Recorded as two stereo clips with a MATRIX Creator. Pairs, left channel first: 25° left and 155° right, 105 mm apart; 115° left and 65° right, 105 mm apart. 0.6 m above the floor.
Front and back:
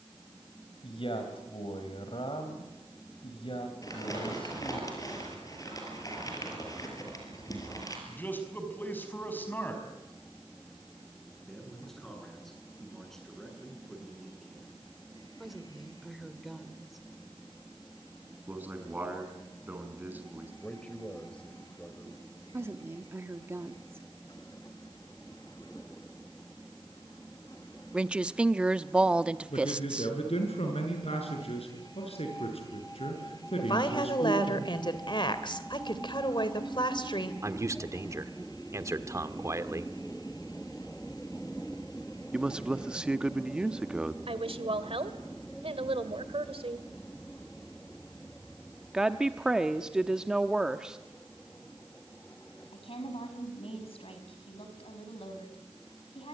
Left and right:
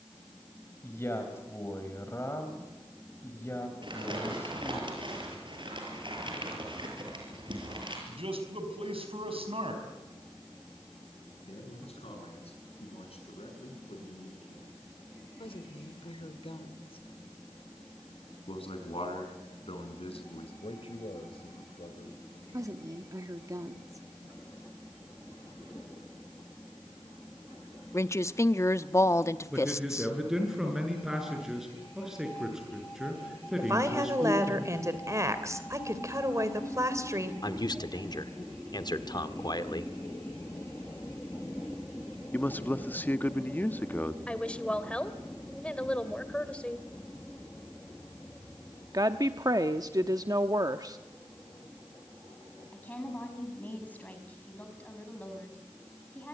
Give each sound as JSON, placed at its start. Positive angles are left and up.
{"t": 0.8, "sound": "a man speaking", "azimuth_deg": 45, "distance_m": 3.0}
{"t": 3.8, "sound": "crumpling", "azimuth_deg": -30, "distance_m": 6.5}
{"t": 8.1, "sound": "a man speaking", "azimuth_deg": -50, "distance_m": 5.5}
{"t": 11.5, "sound": "a man speaking", "azimuth_deg": 110, "distance_m": 9.0}
{"t": 15.4, "sound": "a woman speaking", "azimuth_deg": 115, "distance_m": 2.5}
{"t": 18.5, "sound": "a man speaking", "azimuth_deg": 130, "distance_m": 5.0}
{"t": 20.6, "sound": "a man speaking", "azimuth_deg": 100, "distance_m": 2.5}
{"t": 22.5, "sound": "a woman speaking", "azimuth_deg": -105, "distance_m": 1.1}
{"t": 27.9, "sound": "a woman speaking", "azimuth_deg": 130, "distance_m": 0.6}
{"t": 29.5, "sound": "a man speaking", "azimuth_deg": 15, "distance_m": 7.0}
{"t": 33.6, "sound": "a woman speaking", "azimuth_deg": -10, "distance_m": 2.5}
{"t": 37.4, "sound": "a man speaking", "azimuth_deg": 150, "distance_m": 1.6}
{"t": 42.3, "sound": "a man speaking", "azimuth_deg": 135, "distance_m": 0.9}
{"t": 44.3, "sound": "a woman speaking", "azimuth_deg": -170, "distance_m": 2.0}
{"t": 48.9, "sound": "a woman speaking", "azimuth_deg": -80, "distance_m": 0.8}
{"t": 52.7, "sound": "a woman speaking", "azimuth_deg": 40, "distance_m": 5.5}